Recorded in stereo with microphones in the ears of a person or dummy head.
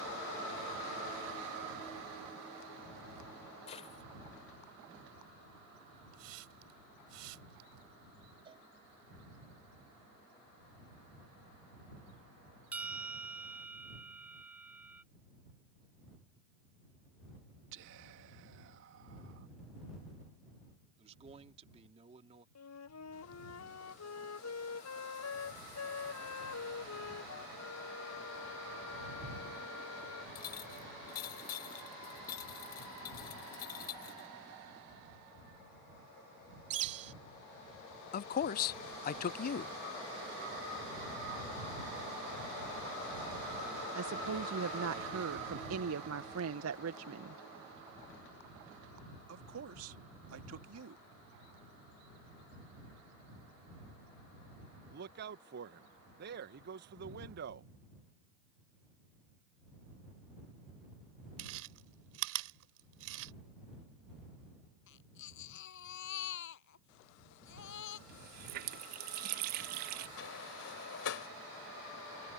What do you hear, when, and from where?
3.7 s a gunshot: 35° left (ahead or behind)
6.1 s a hiss: 80° right
8.4 s a cowbell: 30° right (ahead or behind)
12.7 s a bell: 10° right (ahead or behind)
17.7 s whispering: 70° right (ahead or behind)
21.0 s a man speaking: 35° right (ahead or behind)
22.6 s a flute: 80° left
27.6 s a flute: 80° left
30.4 s a clink: 45° left (ahead or behind)
36.7 s a bird: 35° right (ahead or behind)
38.1 s a man speaking: 50° left (ahead or behind)
44.0 s a woman speaking: 80° right
49.3 s a man speaking: 85° right
54.9 s a man speaking: 55° right (ahead or behind)
61.4 s chewing: 80° right
64.9 s a baby crying: 65° left (ahead or behind)
68.1 s a running tap: 45° right (ahead or behind)
70.2 s a sliding door: 70° left (ahead or behind)